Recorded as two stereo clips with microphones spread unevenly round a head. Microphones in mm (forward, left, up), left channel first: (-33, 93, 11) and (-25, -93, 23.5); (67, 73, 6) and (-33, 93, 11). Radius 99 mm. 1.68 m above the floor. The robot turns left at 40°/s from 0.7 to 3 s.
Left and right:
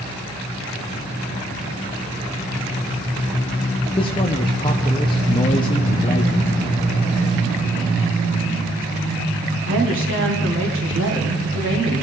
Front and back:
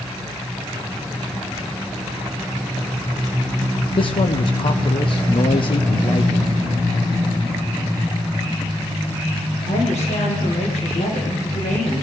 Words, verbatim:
This one was populous, noisy, lively. I understand from Rachel's letter, the rain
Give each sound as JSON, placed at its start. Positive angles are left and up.
{"t": 4.0, "sound": "a man speaking", "azimuth_deg": 25, "distance_m": 0.8}
{"t": 9.7, "sound": "a woman speaking", "azimuth_deg": -55, "distance_m": 1.9}